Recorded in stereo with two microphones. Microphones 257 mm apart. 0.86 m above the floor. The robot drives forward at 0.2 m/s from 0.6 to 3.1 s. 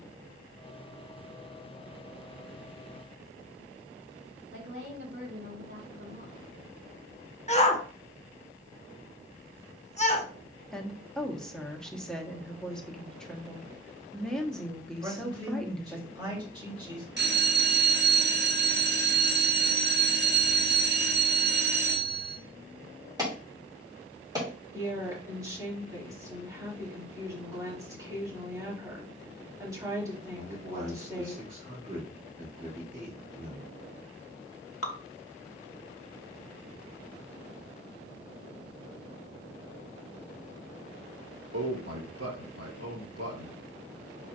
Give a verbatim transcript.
Like laying a burden on the back of a rock. And, oh, sir, she said, and her voice began to tremble, Mamsie will be so frightened if I... Pierre, in shamefaced and happy confusion, glanced occasionally at her, and tried to think what to say. six hundred thirty-eight million. Oh, my button, my home button.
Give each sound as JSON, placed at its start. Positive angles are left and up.
{"t": 4.5, "sound": "a woman speaking", "side_deg": -45, "distance_m": 2.0}
{"t": 7.5, "sound": "a shout", "side_deg": 25, "distance_m": 0.8}
{"t": 10.7, "sound": "a woman speaking", "side_deg": 5, "distance_m": 1.0}
{"t": 15.0, "sound": "a man speaking", "side_deg": -20, "distance_m": 3.0}
{"t": 17.2, "sound": "a bell", "side_deg": -45, "distance_m": 0.9}
{"t": 23.2, "sound": "an alarm", "side_deg": -15, "distance_m": 2.0}
{"t": 24.7, "sound": "a woman speaking", "side_deg": -15, "distance_m": 3.0}
{"t": 30.3, "sound": "a man speaking", "side_deg": -30, "distance_m": 2.5}
{"t": 34.8, "sound": "dripping", "side_deg": 60, "distance_m": 1.1}
{"t": 41.5, "sound": "a man speaking", "side_deg": -75, "distance_m": 2.0}